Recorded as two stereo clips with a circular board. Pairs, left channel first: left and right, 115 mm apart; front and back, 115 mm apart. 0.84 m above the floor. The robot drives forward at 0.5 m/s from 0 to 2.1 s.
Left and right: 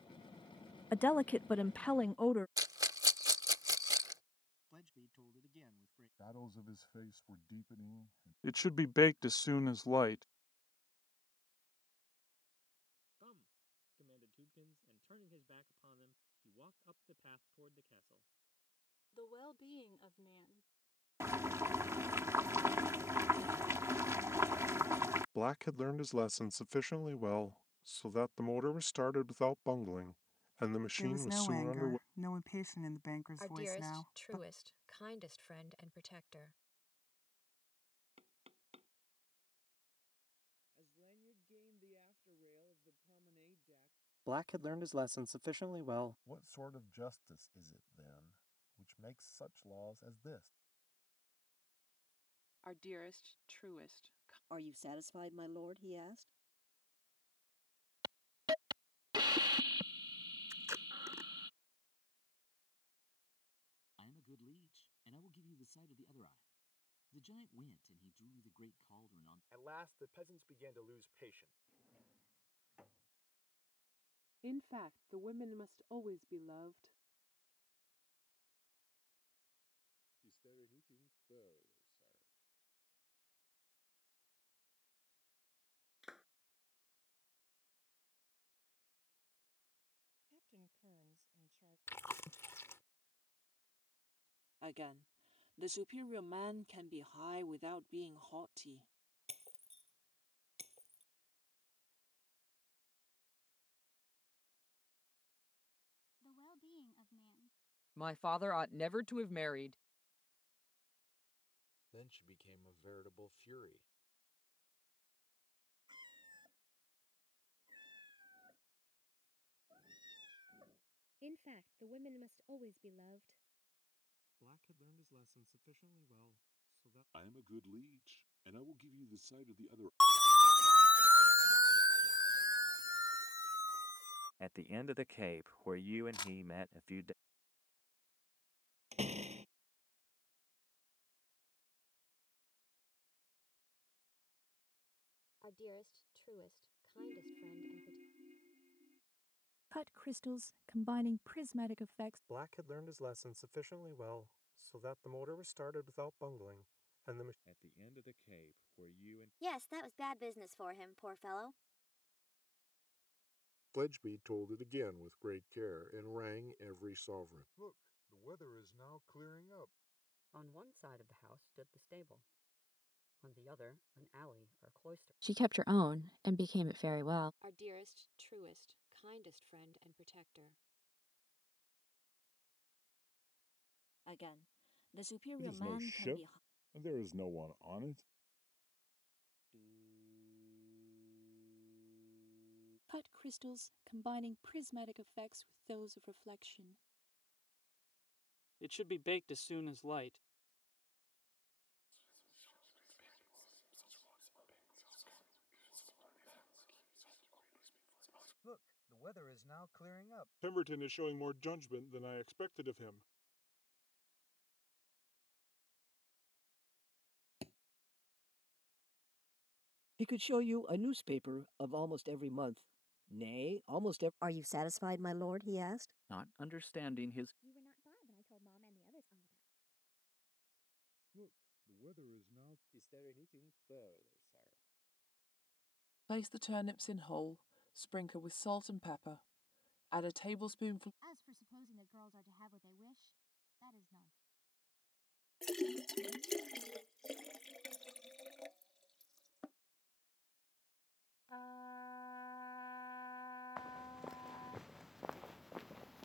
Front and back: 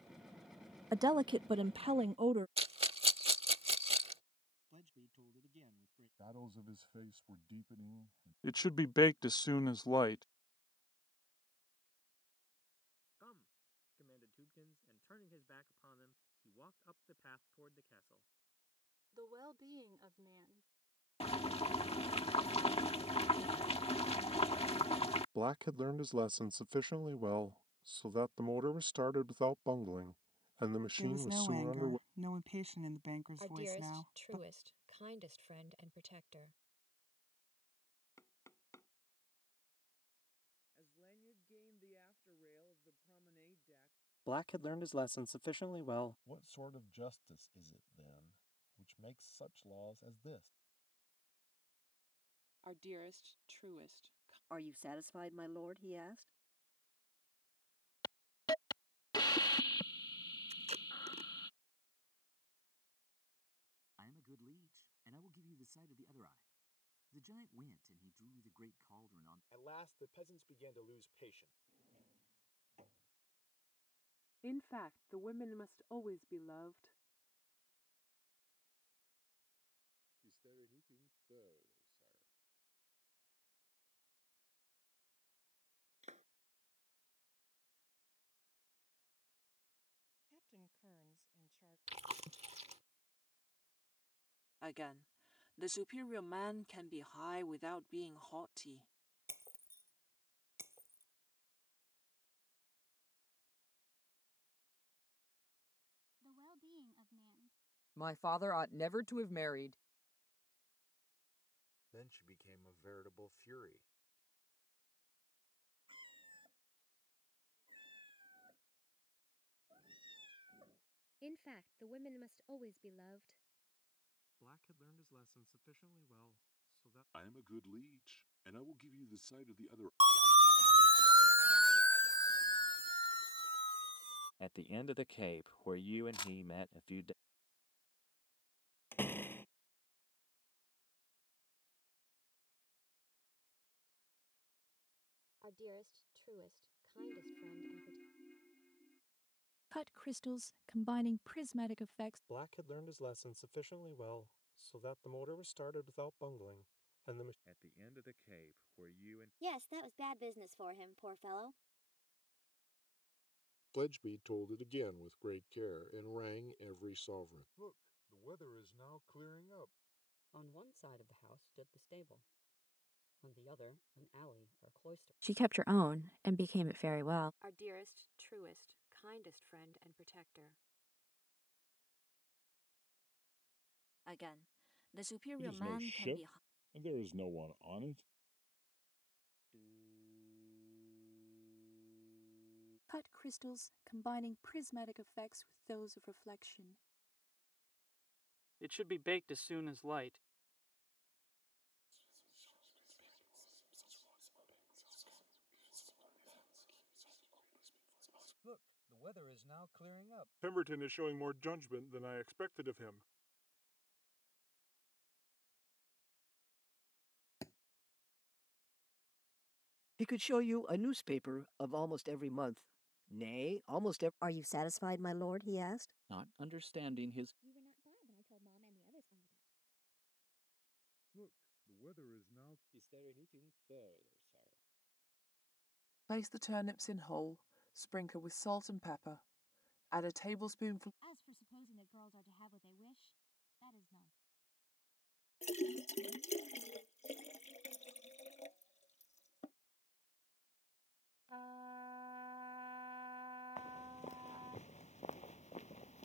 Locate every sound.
0.9 s a woman speaking: 145° left; by 2.5 s 170° left
2.6 s a rattle: 150° right
4.7 s a man speaking: 175° right
6.2 s a man speaking: 140° left
8.4 s a man speaking: 40° left
13.2 s a man speaking: 70° right
19.1 s a woman speaking: 130° left
21.2 s boiling: 25° right
25.4 s a man speaking: 175° left
31.0 s a woman speaking: 155° left
33.4 s a woman speaking: 175° left
38.2 s knocking: 65° right
40.8 s a woman speaking: 70° right
44.3 s a man speaking: 40° right
46.3 s a man speaking: 25° left
52.6 s a woman speaking: 170° left
54.5 s a woman speaking: 105° right
58.0 s a hiss: 45° right
60.5 s tape being pulled: 155° right
64.0 s a man speaking: 115° left
69.5 s a man speaking: 15° right
71.7 s a drawer: 170° right
74.4 s a woman speaking: 70° right
80.2 s a man speaking: 135° left
86.0 s a clap: 175° right
90.3 s a woman speaking: 90° right
91.9 s chewing: 160° left
94.6 s a woman speaking: 85° right
99.3 s breaking glass: 110° right
106.2 s a woman speaking: 135° left
108.0 s a woman speaking: 20° left
111.9 s a man speaking: 65° left
115.9 s a cat meowing: 140° right
121.2 s a woman speaking: 95° right
124.4 s a man speaking: 80° right
127.1 s a man speaking: 85° right
130.0 s a siren: 175° left; by 134.3 s 25° right
134.4 s a man speaking: 25° right
136.1 s crumpling: 45° left
138.9 s a door slam: 70° right
145.4 s a woman speaking: 135° left
147.0 s a ringtone: 85° right
149.7 s a woman speaking: 85° right
152.3 s a man speaking: 25° right
157.4 s a man speaking: 105° left
159.4 s a woman speaking: straight behind
163.7 s a man speaking: 25° right
167.6 s a man speaking: 40° left
170.3 s a man speaking: 15° right
175.2 s a woman speaking: 120° right
177.4 s a woman speaking: 110° right
184.1 s a woman speaking: 90° left
185.4 s a man speaking: 155° right
189.5 s singing: 95° right
192.9 s a woman speaking: 60° right
198.6 s a man speaking: 105° left
201.9 s whispering: 165° left
208.4 s a man speaking: 150° left
210.4 s a man speaking: 110° left
217.4 s a thud: 65° right
220.0 s a man speaking: 95° right
224.2 s a woman speaking: 45° right
226.1 s a man speaking: 165° left
227.4 s a woman speaking: 165° left
231.1 s a man speaking: 65° right
232.7 s a man speaking: 155° left
236.1 s a woman speaking: 55° left
241.0 s a woman speaking: 35° right
245.4 s a splash: 5° left
251.3 s a trumpet: 140° left
253.6 s footsteps: 5° right; by 256.1 s straight ahead